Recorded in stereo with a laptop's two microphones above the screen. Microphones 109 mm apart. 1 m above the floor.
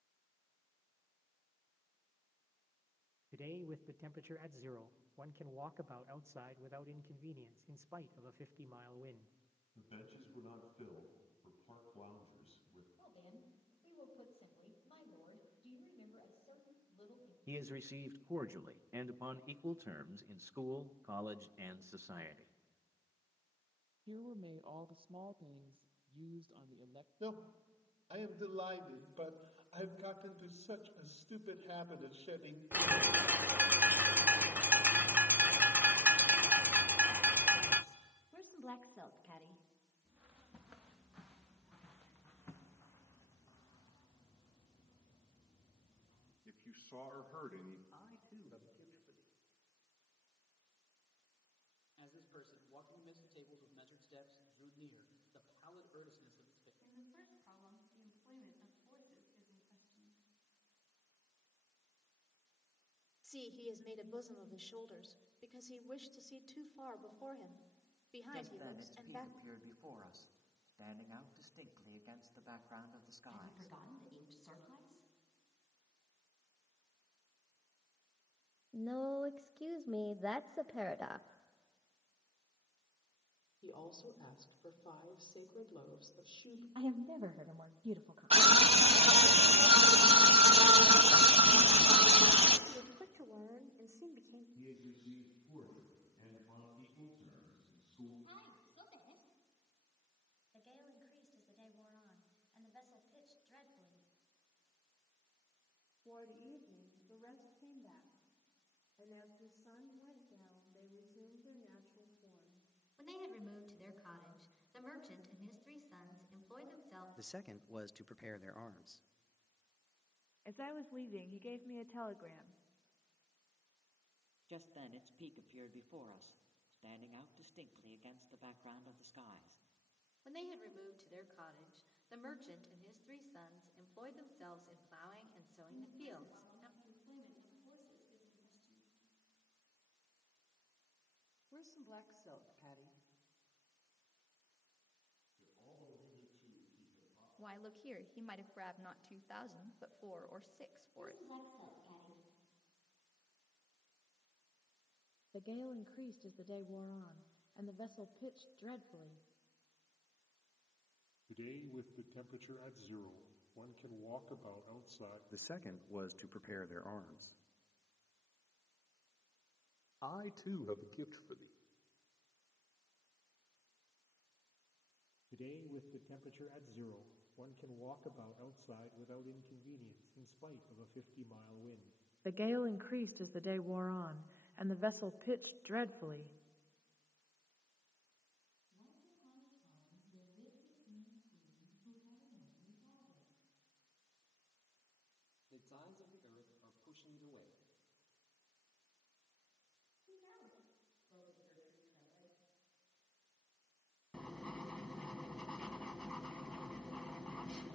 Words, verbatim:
Today, with the temperature at zero, one can walk about outside without inconvenience in spite of a fifty mile wind. The benches were not filled for park loungers with. Well, then, we will put simply, my lord, do you remember a certain little He is received cordially and upon equal terms in school, college, and society. Here were made all the small things used on the elect. No, I am delighted, but I've got into such a stupid habit of shedding. Where's some black silk, Patty? If you saw or heard any, I too have a gift for thee. As this person, walking amidst the tables with measured steps, drew near, the pallid earnestness of his face. In the first problem, the employment of forces is in question. See, he has made a bosom of his shoulders, because he wished to see too far before him. Behind Just he then looks, its and peak back appeared before us, standing out distinctly against the background of the skies. Have you forgotten the inked surplice? No, excuse me, that's a paradox. He also asked for five sacred loaves of shoe. I have never heard a more beautiful compliment. He was quick to learn and soon became. He has received cordially and on equal terms in school. Hi, go ahead. The gale increased as the day wore on, and the vessel pitched dreadfully. Toward evening, the rest came back, and as the sun went down, they resumed their natural form. When they had removed to their cottage, the merchant and his three sons employed themselves. The second was to prepare their arms. As I was leaving, he gave me a telegram. Just then its peak appeared before us, standing out distinctly against the background of the skies. When they had removed to their cottage, the merchant and his three sons employed themselves in plowing and sowing the fields. Where's some black silk, Patty? Why, look here, he might have grabbed not two thousand, but four or six for it. Black silk, Patty? The gale increased as the day wore on, and the vessel pitched dreadfully. Today, with the temperature at zero, one can walk about outside. The second was to prepare their arms. I too have a gift for thee. Today, with the temperature at zero, one can walk about outside without inconvenience in spite of a fifty mile wind. The gale increased as the day wore on, and the vessel pitched dreadfully. The tides of the earth are pushing it away.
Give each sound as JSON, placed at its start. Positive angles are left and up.
{"t": 3.3, "sound": "a man speaking", "side_deg": -25, "distance_m": 0.7}
{"t": 9.8, "sound": "a man speaking", "side_deg": 75, "distance_m": 6.0}
{"t": 13.0, "sound": "a woman speaking", "side_deg": 65, "distance_m": 6.0}
{"t": 17.5, "sound": "a man speaking", "side_deg": -25, "distance_m": 1.0}
{"t": 24.1, "sound": "a woman speaking", "side_deg": -55, "distance_m": 0.7}
{"t": 27.2, "sound": "a man speaking", "side_deg": -65, "distance_m": 1.6}
{"t": 32.7, "sound": "a bird", "side_deg": -15, "distance_m": 0.5}
{"t": 38.3, "sound": "a woman speaking", "side_deg": 10, "distance_m": 1.5}
{"t": 40.0, "sound": "footsteps", "side_deg": -15, "distance_m": 5.0}
{"t": 46.5, "sound": "a man speaking", "side_deg": 15, "distance_m": 1.5}
{"t": 47.9, "sound": "a man speaking", "side_deg": 20, "distance_m": 1.8}
{"t": 52.0, "sound": "a man speaking", "side_deg": 60, "distance_m": 2.5}
{"t": 56.8, "sound": "a woman speaking", "side_deg": 15, "distance_m": 8.5}
{"t": 63.2, "sound": "a woman speaking", "side_deg": 5, "distance_m": 2.5}
{"t": 68.3, "sound": "a man speaking", "side_deg": -35, "distance_m": 1.5}
{"t": 73.3, "sound": "a woman speaking", "side_deg": 0, "distance_m": 8.0}
{"t": 78.7, "sound": "a woman speaking", "side_deg": -5, "distance_m": 0.7}
{"t": 83.6, "sound": "a woman speaking", "side_deg": 50, "distance_m": 3.5}
{"t": 86.8, "sound": "a woman speaking", "side_deg": -55, "distance_m": 0.7}
{"t": 88.3, "sound": "a scream", "side_deg": -60, "distance_m": 1.5}
{"t": 92.7, "sound": "a woman speaking", "side_deg": -25, "distance_m": 2.0}
{"t": 94.5, "sound": "a man speaking", "side_deg": 40, "distance_m": 8.5}
{"t": 98.2, "sound": "a woman speaking", "side_deg": 70, "distance_m": 5.0}
{"t": 100.5, "sound": "a woman speaking", "side_deg": 5, "distance_m": 6.0}
{"t": 106.0, "sound": "a woman speaking", "side_deg": 25, "distance_m": 2.5}
{"t": 113.0, "sound": "a woman speaking", "side_deg": 0, "distance_m": 3.5}
{"t": 117.2, "sound": "a man speaking", "side_deg": 5, "distance_m": 0.5}
{"t": 120.5, "sound": "a woman speaking", "side_deg": 15, "distance_m": 1.0}
{"t": 124.5, "sound": "a man speaking", "side_deg": -75, "distance_m": 1.0}
{"t": 130.2, "sound": "a woman speaking", "side_deg": 5, "distance_m": 3.5}
{"t": 135.7, "sound": "a woman speaking", "side_deg": 70, "distance_m": 9.0}
{"t": 141.5, "sound": "a woman speaking", "side_deg": 30, "distance_m": 1.9}
{"t": 145.4, "sound": "a man speaking", "side_deg": 80, "distance_m": 9.5}
{"t": 147.4, "sound": "a woman speaking", "side_deg": 5, "distance_m": 0.9}
{"t": 151.0, "sound": "a woman speaking", "side_deg": 55, "distance_m": 8.5}
{"t": 155.3, "sound": "a woman speaking", "side_deg": 45, "distance_m": 0.6}
{"t": 161.3, "sound": "a man speaking", "side_deg": 65, "distance_m": 1.5}
{"t": 165.3, "sound": "a man speaking", "side_deg": 20, "distance_m": 0.6}
{"t": 170.0, "sound": "a man speaking", "side_deg": 35, "distance_m": 0.8}
{"t": 175.3, "sound": "a man speaking", "side_deg": 70, "distance_m": 1.0}
{"t": 182.2, "sound": "a woman speaking", "side_deg": -20, "distance_m": 0.6}
{"t": 188.7, "sound": "a woman speaking", "side_deg": 60, "distance_m": 7.0}
{"t": 195.5, "sound": "a man speaking", "side_deg": 70, "distance_m": 2.0}
{"t": 200.1, "sound": "a woman speaking", "side_deg": 35, "distance_m": 8.0}
{"t": 204.1, "sound": "writing", "side_deg": 5, "distance_m": 1.1}